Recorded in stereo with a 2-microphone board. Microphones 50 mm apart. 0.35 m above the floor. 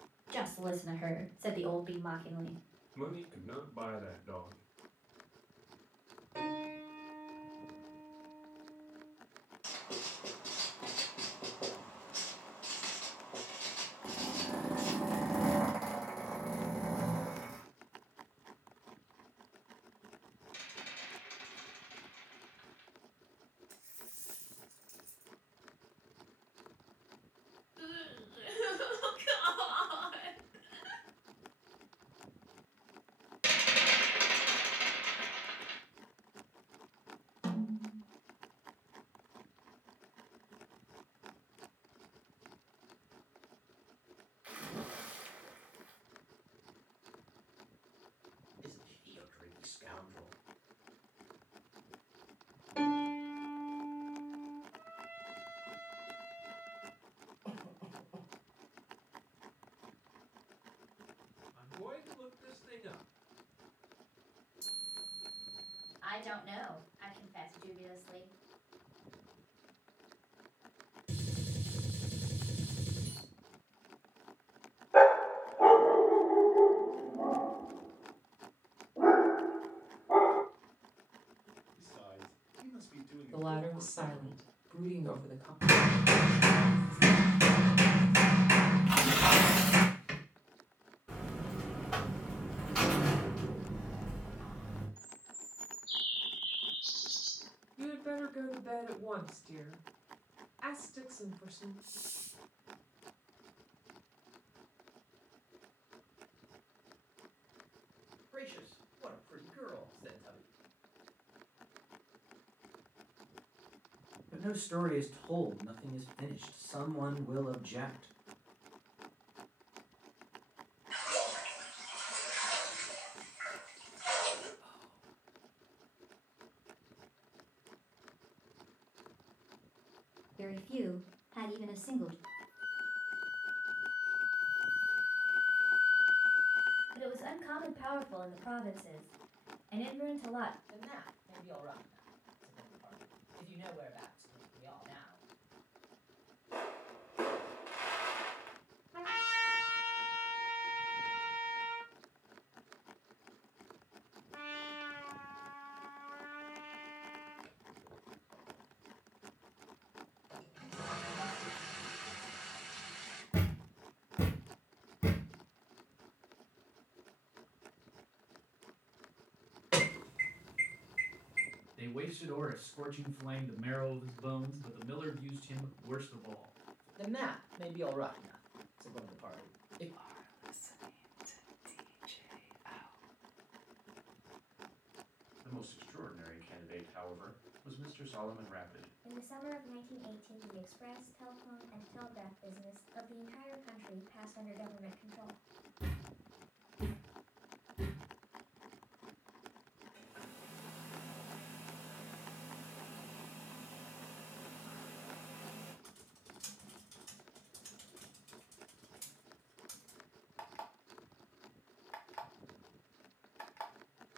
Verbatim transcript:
Just listen to her, said the old bee mockingly. Money could not buy that dog. Scoundrel. I'm going to look this thing up. I don't know, I confessed dubiously. The latter was silent, brooding over the cup. You had better go to bed at once, dear. Ask Dixon for some... Gracious, what a pretty girl, said Tubby. But no story is told, nothing is finished. Someone will object. Very few had even a single. But it was uncommon powerful in the provinces, and it ruined a lot. The map may be all right now, said the party, if you know whereabouts. We all now. They wasted o'er a scorching flame the marrow of his bones, but the miller used him worst of all. The map may be all right now, said one of the party. If you are listening to D J O. The most extraordinary candidate, however, was Mister Solomon Rapid. In the summer of nineteen eighteen, the express, telephone, and telegraph business of the entire country passed under government control.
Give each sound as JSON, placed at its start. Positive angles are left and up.
{"t": 0.3, "sound": "a woman speaking", "side_deg": -35, "distance_m": 1.5}
{"t": 3.0, "sound": "a man speaking", "side_deg": -5, "distance_m": 1.5}
{"t": 6.3, "sound": "a piano", "side_deg": -50, "distance_m": 1.6}
{"t": 9.6, "sound": "writing", "side_deg": 30, "distance_m": 1.5}
{"t": 14.0, "sound": "a zipper", "side_deg": 0, "distance_m": 1.8}
{"t": 20.5, "sound": "a rattle", "side_deg": 35, "distance_m": 2.0}
{"t": 23.7, "sound": "a dropped coin", "side_deg": -65, "distance_m": 1.3}
{"t": 27.8, "sound": "crying", "side_deg": 35, "distance_m": 2.0}
{"t": 33.4, "sound": "a rattle", "side_deg": -35, "distance_m": 1.3}
{"t": 37.4, "sound": "a snare drum", "side_deg": 85, "distance_m": 0.7}
{"t": 44.4, "sound": "a splash", "side_deg": -30, "distance_m": 0.6}
{"t": 48.6, "sound": "a man speaking", "side_deg": -25, "distance_m": 1.6}
{"t": 52.8, "sound": "a piano", "side_deg": 25, "distance_m": 0.6}
{"t": 54.7, "sound": "a trumpet", "side_deg": -35, "distance_m": 0.6}
{"t": 57.5, "sound": "a cough", "side_deg": 30, "distance_m": 1.3}
{"t": 61.5, "sound": "a woman speaking", "side_deg": 15, "distance_m": 1.5}
{"t": 64.6, "sound": "a chime", "side_deg": 15, "distance_m": 2.0}
{"t": 66.0, "sound": "a woman speaking", "side_deg": 15, "distance_m": 2.0}
{"t": 71.1, "sound": "a gunshot", "side_deg": -40, "distance_m": 1.1}
{"t": 74.9, "sound": "a dog barking", "side_deg": 25, "distance_m": 0.5}
{"t": 81.8, "sound": "a man speaking", "side_deg": 5, "distance_m": 2.0}
{"t": 83.3, "sound": "a woman speaking", "side_deg": 20, "distance_m": 1.5}
{"t": 85.6, "sound": "hammering", "side_deg": -60, "distance_m": 1.4}
{"t": 88.9, "sound": "tearing paper", "side_deg": 5, "distance_m": 2.0}
{"t": 91.1, "sound": "a buzzer", "side_deg": 10, "distance_m": 2.0}
{"t": 95.0, "sound": "a bird", "side_deg": 15, "distance_m": 1.9}
{"t": 97.8, "sound": "a woman speaking", "side_deg": -5, "distance_m": 1.9}
{"t": 101.8, "sound": "a hiss", "side_deg": -55, "distance_m": 0.5}
{"t": 108.3, "sound": "a man speaking", "side_deg": -30, "distance_m": 1.5}
{"t": 114.3, "sound": "a man speaking", "side_deg": -35, "distance_m": 1.4}
{"t": 120.9, "sound": "a splash", "side_deg": 0, "distance_m": 1.3}
{"t": 124.6, "sound": "whispering", "side_deg": -40, "distance_m": 1.1}
{"t": 130.4, "sound": "a woman speaking", "side_deg": 20, "distance_m": 0.8}
{"t": 132.2, "sound": "a flute", "side_deg": -35, "distance_m": 1.9}
{"t": 136.9, "sound": "a woman speaking", "side_deg": 35, "distance_m": 1.1}
{"t": 140.7, "sound": "a man speaking", "side_deg": -35, "distance_m": 1.7}
{"t": 146.5, "sound": "a pop", "side_deg": 50, "distance_m": 0.9}
{"t": 148.9, "sound": "a trumpet", "side_deg": -35, "distance_m": 1.2}
{"t": 154.3, "sound": "a trumpet", "side_deg": -45, "distance_m": 1.3}
{"t": 157.4, "sound": "a toilet flushing", "side_deg": 0, "distance_m": 0.8}
{"t": 163.3, "sound": "a thud", "side_deg": 55, "distance_m": 0.6}
{"t": 169.7, "sound": "an alarm", "side_deg": -20, "distance_m": 1.4}
{"t": 171.8, "sound": "a man speaking", "side_deg": -30, "distance_m": 2.0}
{"t": 177.0, "sound": "a man speaking", "side_deg": -25, "distance_m": 0.9}
{"t": 180.0, "sound": "whispering", "side_deg": 25, "distance_m": 2.5}
{"t": 185.4, "sound": "a man speaking", "side_deg": -40, "distance_m": 1.6}
{"t": 189.0, "sound": "a woman speaking", "side_deg": 20, "distance_m": 2.5}
{"t": 195.8, "sound": "a thud", "side_deg": -5, "distance_m": 2.0}
{"t": 199.9, "sound": "a hair dryer", "side_deg": 35, "distance_m": 1.5}
{"t": 205.8, "sound": "typing on a keyboard", "side_deg": -5, "distance_m": 2.5}
{"t": 210.4, "sound": "an alarm clock", "side_deg": 45, "distance_m": 0.7}